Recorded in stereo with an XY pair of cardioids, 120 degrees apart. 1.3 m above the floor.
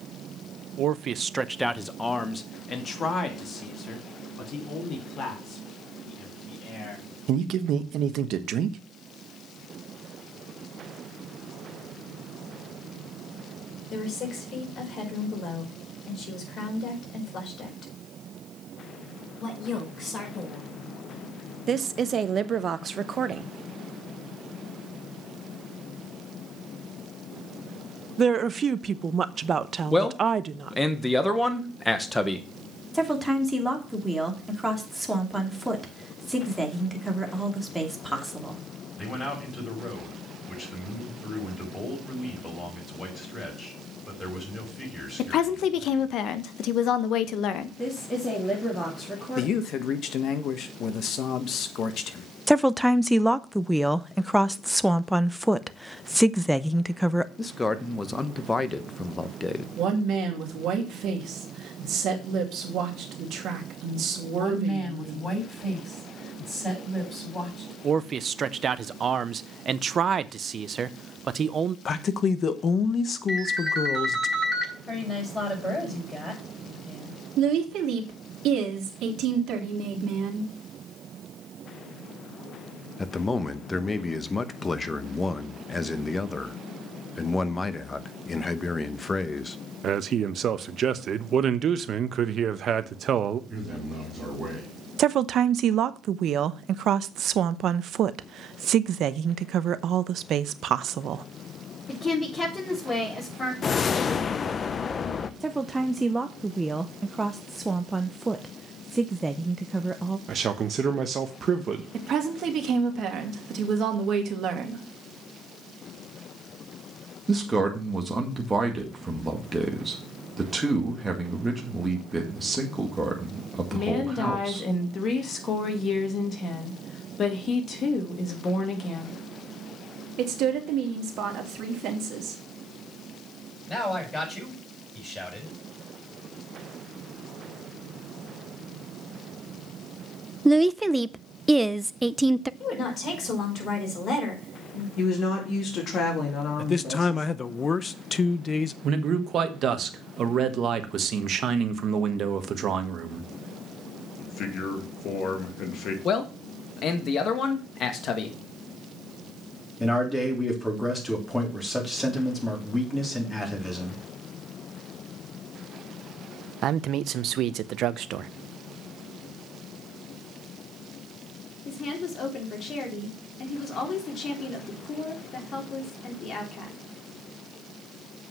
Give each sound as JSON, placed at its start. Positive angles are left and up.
{"t": 0.8, "sound": "a man speaking", "azimuth_deg": -70, "distance_m": 0.7}
{"t": 7.3, "sound": "a man speaking", "azimuth_deg": -60, "distance_m": 1.1}
{"t": 13.9, "sound": "a woman speaking", "azimuth_deg": 50, "distance_m": 4.0}
{"t": 19.4, "sound": "a woman speaking", "azimuth_deg": 40, "distance_m": 5.0}
{"t": 21.7, "sound": "a woman speaking", "azimuth_deg": -40, "distance_m": 0.9}
{"t": 28.2, "sound": "a woman speaking", "azimuth_deg": -35, "distance_m": 0.7}
{"t": 29.9, "sound": "a man speaking", "azimuth_deg": 10, "distance_m": 1.3}
{"t": 32.9, "sound": "a woman speaking", "azimuth_deg": 0, "distance_m": 2.5}
{"t": 39.0, "sound": "a man speaking", "azimuth_deg": 15, "distance_m": 6.0}
{"t": 45.2, "sound": "a woman speaking", "azimuth_deg": 65, "distance_m": 1.1}
{"t": 47.8, "sound": "a woman speaking", "azimuth_deg": 10, "distance_m": 3.0}
{"t": 49.4, "sound": "a man speaking", "azimuth_deg": 60, "distance_m": 1.4}
{"t": 52.5, "sound": "a woman speaking", "azimuth_deg": 0, "distance_m": 0.6}
{"t": 57.4, "sound": "a man speaking", "azimuth_deg": 20, "distance_m": 0.9}
{"t": 59.8, "sound": "a woman speaking", "azimuth_deg": -60, "distance_m": 2.5}
{"t": 64.3, "sound": "a woman speaking", "azimuth_deg": 15, "distance_m": 6.0}
{"t": 67.8, "sound": "a man speaking", "azimuth_deg": -40, "distance_m": 0.7}
{"t": 71.8, "sound": "a woman speaking", "azimuth_deg": 40, "distance_m": 1.1}
{"t": 73.3, "sound": "a ringtone", "azimuth_deg": 5, "distance_m": 4.5}
{"t": 74.9, "sound": "a woman speaking", "azimuth_deg": 20, "distance_m": 6.0}
{"t": 77.4, "sound": "a woman speaking", "azimuth_deg": -65, "distance_m": 3.0}
{"t": 83.0, "sound": "a man speaking", "azimuth_deg": 25, "distance_m": 0.8}
{"t": 89.8, "sound": "a man speaking", "azimuth_deg": -50, "distance_m": 0.9}
{"t": 93.5, "sound": "a man speaking", "azimuth_deg": -20, "distance_m": 3.5}
{"t": 95.0, "sound": "a woman speaking", "azimuth_deg": -60, "distance_m": 0.7}
{"t": 101.9, "sound": "a woman speaking", "azimuth_deg": 30, "distance_m": 4.0}
{"t": 103.6, "sound": "a whoosh", "azimuth_deg": 40, "distance_m": 0.7}
{"t": 105.4, "sound": "a woman speaking", "azimuth_deg": -15, "distance_m": 0.7}
{"t": 110.3, "sound": "a man speaking", "azimuth_deg": -40, "distance_m": 1.0}
{"t": 111.9, "sound": "a woman speaking", "azimuth_deg": -55, "distance_m": 2.5}
{"t": 117.3, "sound": "a man speaking", "azimuth_deg": -15, "distance_m": 2.0}
{"t": 123.7, "sound": "a woman speaking", "azimuth_deg": 45, "distance_m": 2.5}
{"t": 130.2, "sound": "a woman speaking", "azimuth_deg": -65, "distance_m": 3.0}
{"t": 133.7, "sound": "a man speaking", "azimuth_deg": 15, "distance_m": 6.0}
{"t": 140.4, "sound": "a woman speaking", "azimuth_deg": -10, "distance_m": 0.5}
{"t": 142.6, "sound": "a woman speaking", "azimuth_deg": 50, "distance_m": 5.0}
{"t": 145.0, "sound": "a woman speaking", "azimuth_deg": 50, "distance_m": 3.0}
{"t": 146.6, "sound": "a man speaking", "azimuth_deg": 35, "distance_m": 0.8}
{"t": 148.8, "sound": "a man speaking", "azimuth_deg": -50, "distance_m": 1.4}
{"t": 154.2, "sound": "a man speaking", "azimuth_deg": 60, "distance_m": 2.5}
{"t": 156.1, "sound": "a man speaking", "azimuth_deg": 50, "distance_m": 1.5}
{"t": 159.8, "sound": "a man speaking", "azimuth_deg": 10, "distance_m": 3.5}
{"t": 166.6, "sound": "a man speaking", "azimuth_deg": -60, "distance_m": 0.7}
{"t": 171.7, "sound": "a woman speaking", "azimuth_deg": 45, "distance_m": 3.5}